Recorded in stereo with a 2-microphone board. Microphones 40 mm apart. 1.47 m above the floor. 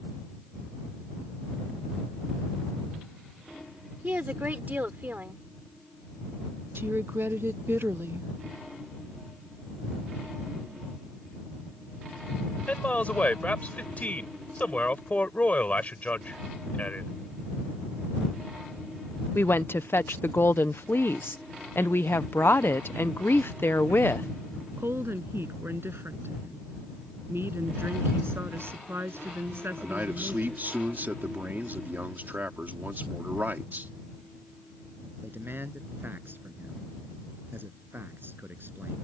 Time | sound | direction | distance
4.0 | a woman speaking | 50° right (ahead or behind) | ?
6.8 | a woman speaking | 70° right (ahead or behind) | ?
12.7 | a man speaking | 40° left (ahead or behind) | ?
19.4 | a woman speaking | 70° left (ahead or behind) | ?
24.8 | a woman speaking | 80° right | ?
29.8 | a man speaking | 55° right (ahead or behind) | ?
35.2 | a man speaking | 65° right (ahead or behind) | ?